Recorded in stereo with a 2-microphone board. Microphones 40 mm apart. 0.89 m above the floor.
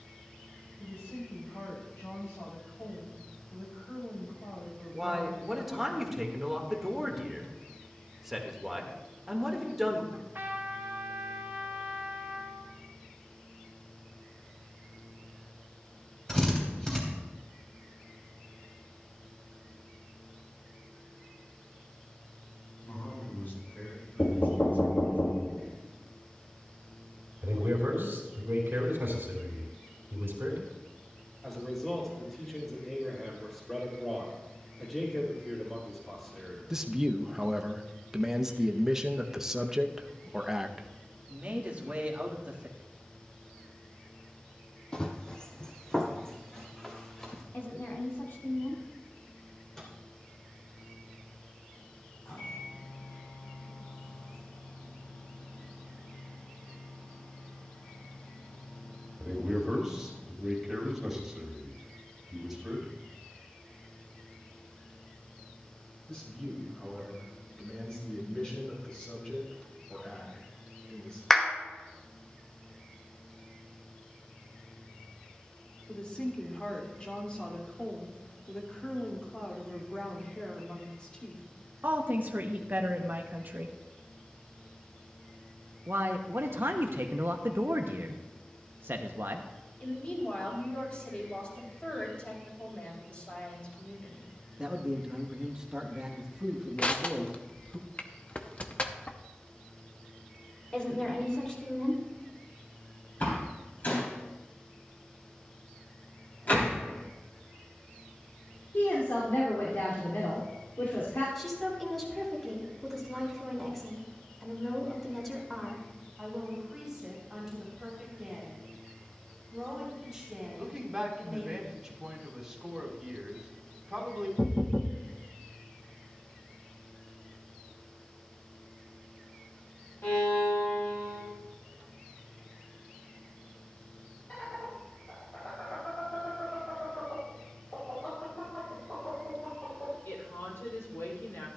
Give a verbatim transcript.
Why, what a time you've taken to lock the door, dear, said his wife. And what have you done? I think wafers, a great care is necessary, he whispered. As a result, the teachings of Abraham were spread abroad, and Jacob appeared among his posterity. This view, however, demands the admission that the subject, or act, made his way out of the faith. Isn't there any such thing then? I think we are first. Great care is necessary, he whispered. This view, however, demands the admission of the subject or act in this. With a sinking heart, John saw the comb with a curling cloud of her brown hair among its teeth. All things for eat better in my country. Why, what a time you've taken to lock the door, dear, said his wife. In the meanwhile, New York City lost a third technical man to the science community. That would be in time for him to start back with food for the employees. Isn't there any such thing then? He himself never went down to the middle, which was cut. She spoke English perfectly, with a slight foreign accent, and a roll of the letter R. I will increase it unto the perfect Danny. Grow it each day. Looking back from the vantage point of a score of years, probably... It haunted his waking after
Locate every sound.
0.8 s a woman speaking: 85° left, 5 m
4.9 s a man speaking: 5° right (ahead or behind), 1.4 m
10.1 s a trumpet: 65° right (ahead or behind), 1.3 m
16.3 s a drill: 15° left (ahead or behind), 3 m
22.8 s a man speaking: 50° left (ahead or behind), 4.5 m
24.2 s knocking: 65° left (ahead or behind), 1.3 m
27.4 s a man speaking: 65° right (ahead or behind), 3 m
31.4 s a man speaking: 20° left (ahead or behind), 2.5 m
36.7 s a man speaking: 15° right (ahead or behind), 0.7 m
41.3 s a man speaking: 35° right (ahead or behind), 1.6 m
44.9 s running footsteps: 20° left (ahead or behind), 1.3 m; by 47.4 s 15° left (ahead or behind), 3.5 m
47.5 s a woman speaking: 65° left (ahead or behind), 2 m
49.8 s a microwave: 10° left (ahead or behind), 3.5 m
52.2 s a microwave: 75° left (ahead or behind), 6 m
59.2 s a man speaking: 5° right (ahead or behind), 4 m
66.1 s a man speaking: 20° left (ahead or behind), 5.5 m
71.3 s a clap: 10° left (ahead or behind), 1.1 m
75.9 s a woman speaking: 25° left (ahead or behind), 2.5 m
81.8 s a woman speaking: 50° right (ahead or behind), 0.8 m
85.9 s a man speaking: 60° right (ahead or behind), 0.7 m
89.8 s a woman speaking: 35° left (ahead or behind), 4 m
94.6 s a man speaking: 20° right (ahead or behind), 1.1 m
96.8 s crushing: 30° left (ahead or behind), 0.7 m
100.7 s a woman speaking: 20° left (ahead or behind), 3 m
103.2 s a door slam: 50° left (ahead or behind), 3.5 m
108.7 s a woman speaking: 75° left (ahead or behind), 2.5 m
111.3 s a woman speaking: 5° left (ahead or behind), 4 m
116.2 s a woman speaking: 15° right (ahead or behind), 3 m
120.6 s a man speaking: 15° right (ahead or behind), 2.5 m
124.4 s knocking: 5° left (ahead or behind), 0.6 m
130.0 s a violin: 55° left (ahead or behind), 6 m
134.3 s laughter: 35° left (ahead or behind), 5 m
140.1 s a woman speaking: 80° left, 3 m